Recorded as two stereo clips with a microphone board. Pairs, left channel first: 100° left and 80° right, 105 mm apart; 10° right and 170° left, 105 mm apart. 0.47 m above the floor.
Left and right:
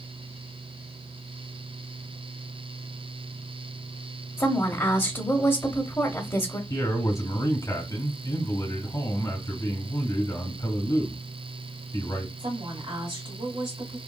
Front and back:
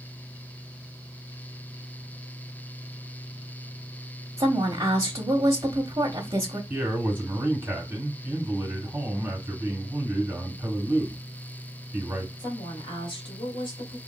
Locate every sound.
4.4 s a woman speaking: 140° left, 0.9 m
6.7 s a man speaking: 110° left, 1.5 m
12.4 s a woman speaking: 50° right, 2 m